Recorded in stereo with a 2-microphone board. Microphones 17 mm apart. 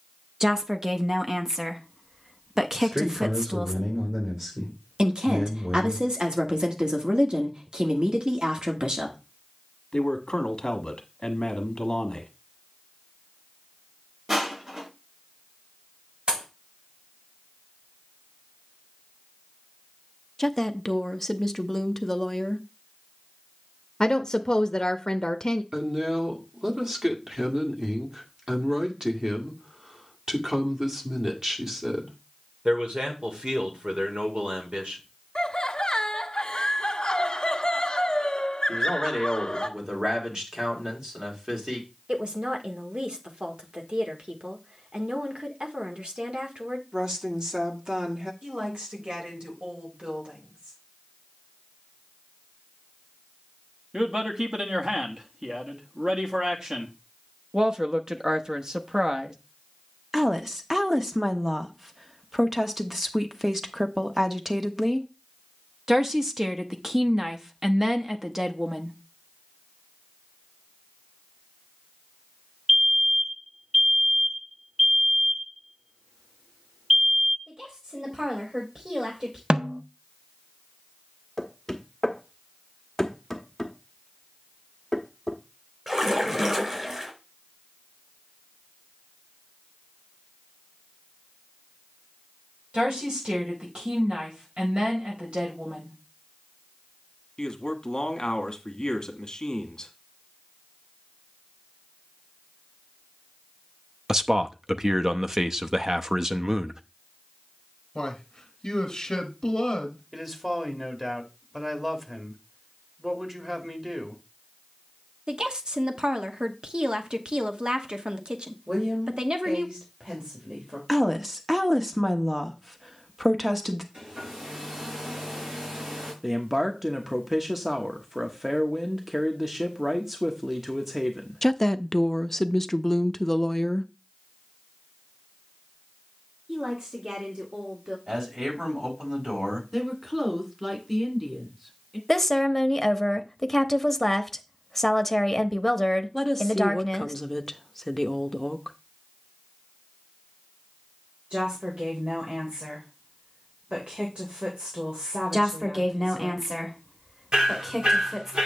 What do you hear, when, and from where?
0.4 s a woman speaking: 30° right (ahead or behind), 0.7 m
2.7 s a man speaking: 35° right (ahead or behind), 3 m
5.0 s a woman speaking: 50° right (ahead or behind), 1.5 m
9.9 s a man speaking: 45° left (ahead or behind), 1.3 m
14.3 s crushing: 40° right (ahead or behind), 6 m
16.3 s a pop: 70° right (ahead or behind), 1.9 m
20.4 s a woman speaking: 10° left (ahead or behind), 0.7 m
24.0 s a woman speaking: 40° left (ahead or behind), 0.7 m
25.7 s a woman speaking: 35° right (ahead or behind), 1.9 m
32.6 s a man speaking: 75° right (ahead or behind), 2 m
35.4 s laughter: 45° left (ahead or behind), 1.4 m
38.7 s a man speaking: 45° right (ahead or behind), 2.5 m
42.1 s a woman speaking: 75° right (ahead or behind), 1.6 m
46.9 s a woman speaking: 45° right (ahead or behind), 1.9 m
48.4 s a woman speaking: 70° right (ahead or behind), 3 m
53.9 s a man speaking: 45° right (ahead or behind), 1.6 m
57.5 s a woman speaking: 35° right (ahead or behind), 0.8 m
60.1 s a woman speaking: 20° right (ahead or behind), 1.1 m
65.9 s a woman speaking: 25° right (ahead or behind), 0.9 m
72.7 s a fire alarm: 25° right (ahead or behind), 2.5 m
77.5 s a woman speaking: 40° right (ahead or behind), 3 m
79.5 s a snare drum: 65° right (ahead or behind), 0.5 m
81.4 s knocking: 15° left (ahead or behind), 1.2 m
85.9 s a splash: 30° right (ahead or behind), 3.5 m
92.7 s a woman speaking: 80° right, 4 m
97.4 s a man speaking: 40° left (ahead or behind), 1.5 m
104.1 s a man speaking: 30° right (ahead or behind), 0.6 m
108.0 s a man speaking: 40° left (ahead or behind), 1.7 m
110.1 s a man speaking: 20° right (ahead or behind), 1.9 m
115.3 s a woman speaking: 55° right (ahead or behind), 1.0 m
118.7 s a woman speaking: 55° right (ahead or behind), 2.5 m
120.9 s a woman speaking: 10° right (ahead or behind), 1.1 m
123.9 s a hair dryer: 75° right (ahead or behind), 4.5 m
126.2 s a man speaking: 15° right (ahead or behind), 1.0 m
131.4 s a woman speaking: 15° left (ahead or behind), 0.5 m
136.5 s a woman speaking: 50° right (ahead or behind), 2 m
138.1 s a man speaking: 50° right (ahead or behind), 4.5 m
139.7 s a woman speaking: 15° right (ahead or behind), 2.5 m
142.1 s a woman speaking: 15° left (ahead or behind), 0.9 m
146.1 s a woman speaking: 10° left (ahead or behind), 0.8 m
151.3 s a woman speaking: 80° right, 2.5 m
155.3 s a woman speaking: 10° right (ahead or behind), 1.3 m
157.3 s hammering: 65° right (ahead or behind), 1.7 m